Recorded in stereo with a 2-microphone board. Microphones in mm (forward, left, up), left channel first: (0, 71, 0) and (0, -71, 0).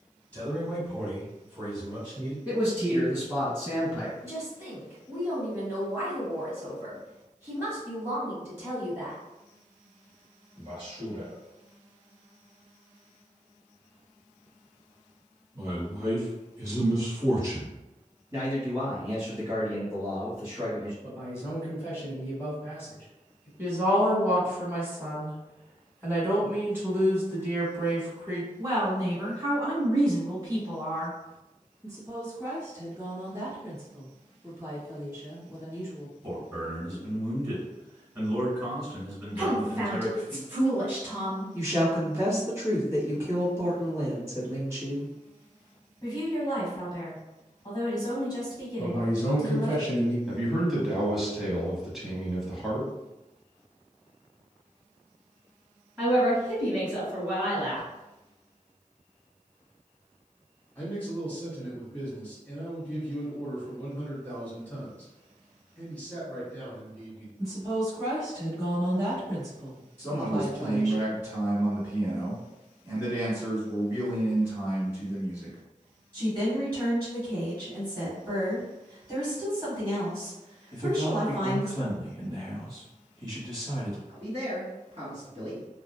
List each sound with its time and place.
0.3 s a man speaking: 10° left (ahead or behind), 1.5 m; by 2.4 s 40° right (ahead or behind), 1.7 m
2.5 s a man speaking: 15° right (ahead or behind), 2.0 m
4.2 s a woman speaking: 20° right (ahead or behind), 1.3 m
10.6 s a man speaking: 40° right (ahead or behind), 1.5 m
15.6 s a man speaking: 25° right (ahead or behind), 1.2 m
18.3 s a man speaking: 25° right (ahead or behind), 1.0 m
21.0 s a man speaking: 20° left (ahead or behind), 1.1 m
23.6 s a woman speaking: 15° right (ahead or behind), 1.5 m
28.6 s a woman speaking: 25° right (ahead or behind), 1.4 m
31.8 s a woman speaking: 20° right (ahead or behind), 1.0 m
36.2 s a man speaking: 15° right (ahead or behind), 1.7 m
39.4 s a woman speaking: 15° right (ahead or behind), 1.4 m
41.5 s a woman speaking: 20° right (ahead or behind), 1.1 m
46.0 s a woman speaking: 30° left (ahead or behind), 1.3 m
48.8 s a man speaking: 25° left (ahead or behind), 1.1 m
50.3 s a man speaking: centre (ahead or behind), 1.0 m
56.0 s a woman speaking: 10° right (ahead or behind), 1.6 m
60.8 s a man speaking: 10° left (ahead or behind), 1.2 m
67.4 s a woman speaking: 30° right (ahead or behind), 1.6 m
70.0 s a man speaking: 20° right (ahead or behind), 1.6 m
76.1 s a woman speaking: 25° right (ahead or behind), 1.5 m
80.7 s a man speaking: 30° right (ahead or behind), 1.1 m
84.1 s a man speaking: 40° right (ahead or behind), 1.9 m